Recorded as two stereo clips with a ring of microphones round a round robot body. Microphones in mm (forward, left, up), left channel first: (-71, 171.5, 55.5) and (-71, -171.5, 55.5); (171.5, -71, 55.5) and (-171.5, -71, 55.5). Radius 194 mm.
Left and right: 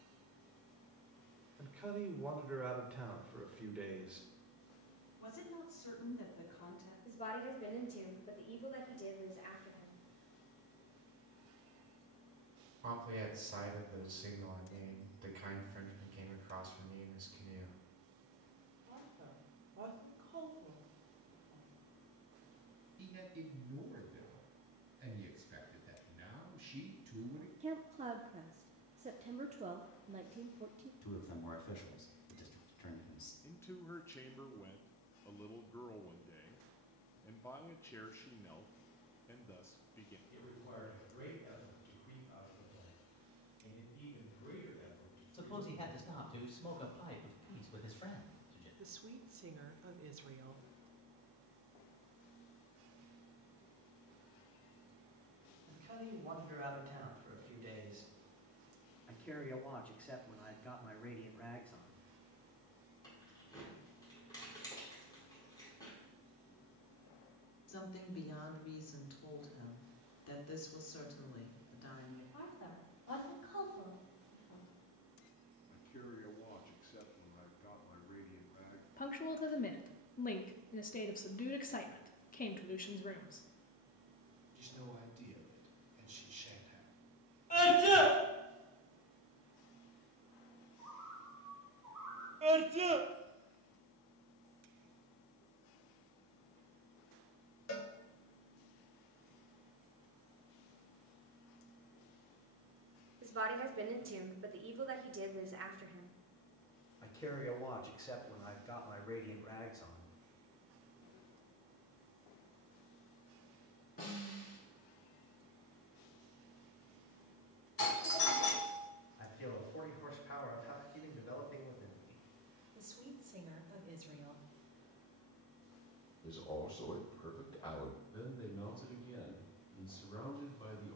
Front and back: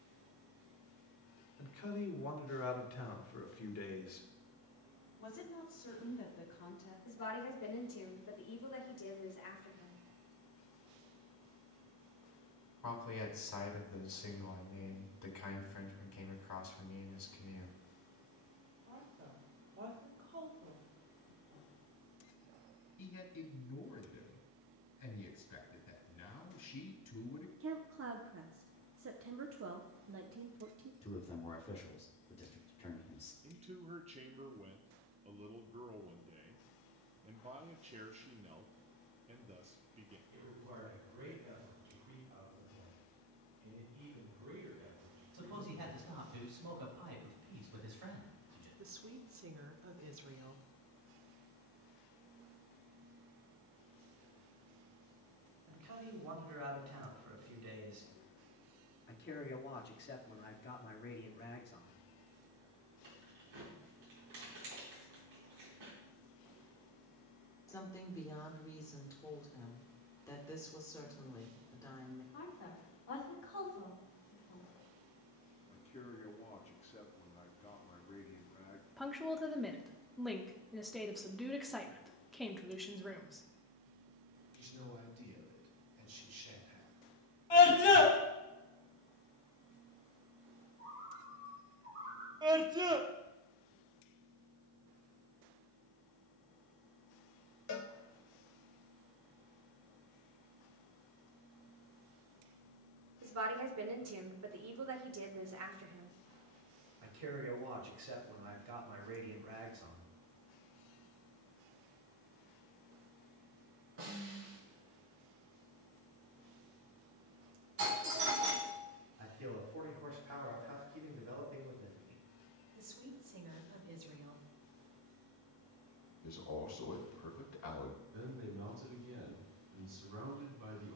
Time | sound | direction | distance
1.6 | a man speaking | 5° right | 1.7 m
5.2 | a woman speaking | 55° left | 2 m
7.0 | a woman speaking | 20° left | 2.5 m
12.8 | a man speaking | 20° right | 3.5 m
18.9 | a woman speaking | 140° right | 2.5 m
23.0 | a man speaking | 25° right | 4 m
27.6 | a woman speaking | 155° right | 0.8 m
31.0 | a man speaking | 70° left | 1.8 m
33.4 | a man speaking | 160° left | 0.7 m
40.3 | a man speaking | 150° left | 4.5 m
45.3 | a man speaking | 160° left | 3 m
48.8 | a woman speaking | 135° right | 1.1 m
55.7 | a man speaking | 155° right | 3.5 m
59.1 | a man speaking | 10° left | 1.3 m
63.0 | keys jangling | 170° left | 4 m
67.7 | a woman speaking | 75° left | 1.7 m
72.3 | a woman speaking | 45° left | 4 m
75.7 | a man speaking | 50° left | 1.2 m
79.0 | a woman speaking | 90° left | 0.9 m
84.5 | a man speaking | 160° right | 3.5 m
87.5 | a scream | 25° left | 3.5 m
90.8 | a bird | 175° right | 3.5 m
92.4 | a scream | 125° right | 0.7 m
97.7 | a cowbell | 45° left | 1.4 m
103.2 | a woman speaking | 140° right | 1.4 m
107.0 | a man speaking | 170° left | 2 m
114.0 | a snare drum | 155° left | 4 m
117.8 | a doorbell | 130° left | 3 m
119.2 | a man speaking | 140° left | 4 m
122.8 | a woman speaking | 155° right | 2 m
126.2 | a man speaking | 15° left | 2.5 m
128.1 | a man speaking | 165° left | 4.5 m